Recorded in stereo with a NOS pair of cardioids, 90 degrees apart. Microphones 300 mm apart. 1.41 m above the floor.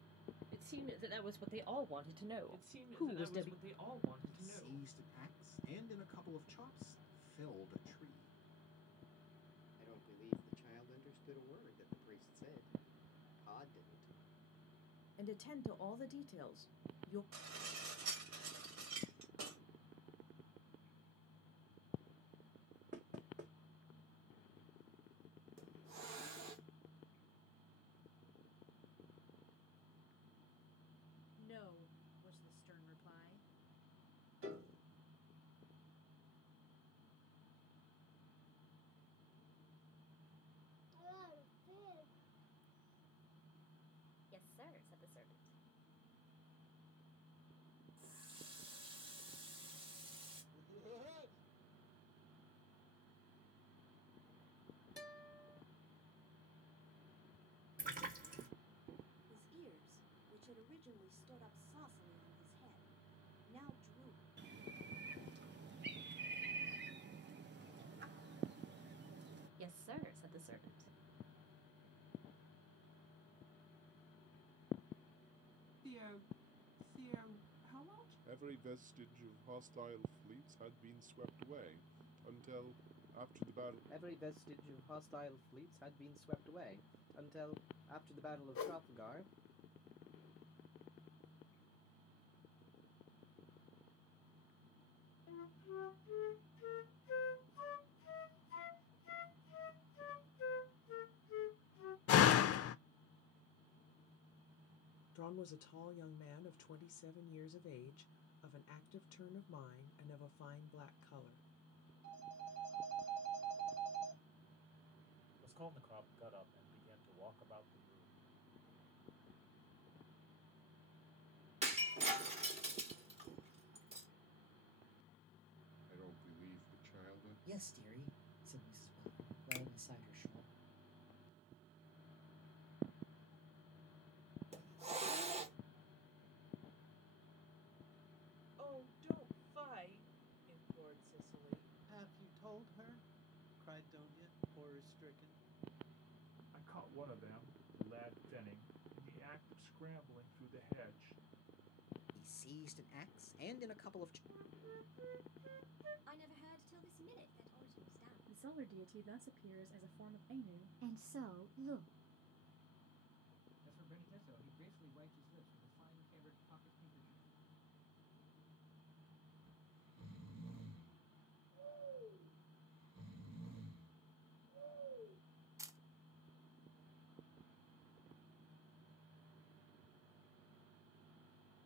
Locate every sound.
0.5 s a woman speaking: 35° right, 1.7 m; by 3.5 s 60° left, 0.5 m
2.5 s a woman speaking: 25° right, 2 m
4.3 s a man speaking: 60° left, 1.2 m
9.8 s a man speaking: 25° left, 1.1 m
15.2 s a woman speaking: 45° left, 0.8 m
17.3 s dishes clattering: 65° right, 1.9 m
22.9 s knocking: 25° right, 1.8 m
25.6 s a hiss: 65° right, 1.4 m
31.4 s a woman speaking: 50° left, 0.6 m
34.4 s a piano: 45° right, 1.4 m
40.9 s a child speaking: 10° right, 1.3 m
44.3 s a woman speaking: 5° left, 1.4 m
48.0 s a running tap: 20° right, 1.4 m
50.5 s laughter: 25° right, 1.2 m
55.0 s a guitar: 10° right, 2.0 m
57.8 s a splash: 30° right, 1.6 m
59.3 s a woman speaking: 20° right, 1.8 m
64.4 s a bird: 35° right, 0.8 m
69.6 s a woman speaking: 55° right, 0.9 m
75.8 s a woman speaking: 15° right, 2 m
78.2 s a man speaking: 25° right, 0.5 m
83.9 s a man speaking: straight ahead, 0.7 m
88.5 s a whoosh: 50° left, 1.1 m
95.3 s a flute: 45° left, 0.6 m
102.1 s a door slam: 55° left, 0.6 m
105.2 s a woman speaking: 55° left, 0.7 m
112.0 s a phone ringing: 55° right, 1.6 m
115.4 s a man speaking: 20° right, 1.9 m
121.6 s breaking glass: 20° right, 1.9 m
125.9 s a man speaking: 40° right, 1.8 m
127.5 s a man speaking: 30° right, 1.8 m
129.5 s a finger snap: 65° left, 0.8 m
134.5 s a hiss: 20° right, 0.8 m
138.6 s a woman speaking: 20° right, 1.9 m
141.9 s a man speaking: 10° right, 0.9 m
146.5 s a man speaking: 50° right, 1.0 m
152.2 s a man speaking: 35° left, 0.7 m
154.3 s a flute: 45° right, 0.7 m
156.1 s a woman speaking: 25° right, 2.0 m
158.3 s a woman speaking: 45° right, 0.7 m
160.8 s a woman speaking: 50° right, 0.6 m
163.6 s a man speaking: 15° right, 2 m
169.4 s snoring: 65° right, 1.6 m
175.6 s a camera shutter: 10° right, 0.6 m